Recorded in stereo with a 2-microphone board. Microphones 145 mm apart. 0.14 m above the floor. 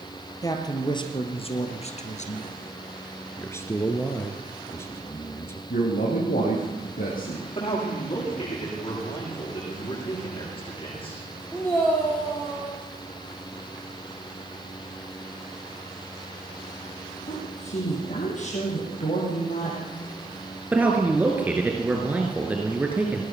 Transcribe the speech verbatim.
The captain whispered his orders to his men. You're still alive. Your loving wife, Betsy. But how can you locate it if we're blindfolded and we're taking there, Mister Gates? No! Keith, I'm sure the door we left. But how can you locate it if you were blindfolded when you were taken?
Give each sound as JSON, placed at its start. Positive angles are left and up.
{"t": 0.4, "sound": "a man speaking", "side_deg": 25, "distance_m": 3.0}
{"t": 3.4, "sound": "a man speaking", "side_deg": 15, "distance_m": 1.6}
{"t": 5.7, "sound": "a man speaking", "side_deg": 75, "distance_m": 5.0}
{"t": 7.5, "sound": "a man speaking", "side_deg": 40, "distance_m": 9.0}
{"t": 11.5, "sound": "a man speaking", "side_deg": 10, "distance_m": 3.0}
{"t": 17.3, "sound": "a woman speaking", "side_deg": 55, "distance_m": 6.0}
{"t": 20.7, "sound": "a man speaking", "side_deg": -10, "distance_m": 2.5}